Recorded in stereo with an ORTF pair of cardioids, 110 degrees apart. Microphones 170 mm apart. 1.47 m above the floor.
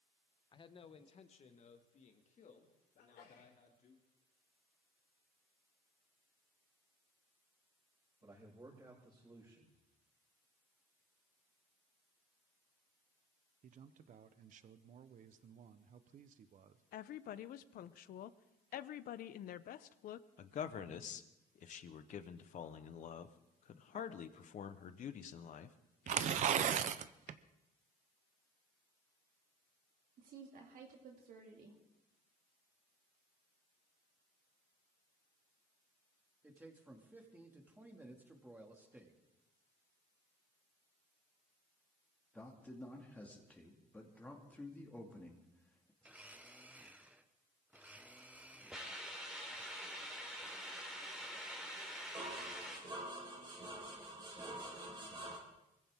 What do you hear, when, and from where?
0.5 s a man speaking: 25° left, 1.0 m; by 4.0 s 50° left, 3.5 m
3.0 s a sneeze: 65° left, 4 m
8.2 s a man speaking: 20° right, 6 m
13.6 s a man speaking: 50° right, 1.0 m
16.9 s a woman speaking: 60° left, 0.7 m
20.4 s a man speaking: 50° left, 1.1 m
26.1 s tearing paper: 50° right, 0.8 m
30.2 s a woman speaking: 60° right, 2.5 m
36.4 s a man speaking: 10° right, 2.5 m
42.4 s a man speaking: 10° left, 2 m
46.0 s a blender: 10° right, 1.0 m
48.7 s a hiss: 5° right, 3 m
52.1 s dishes clattering: 30° right, 3.5 m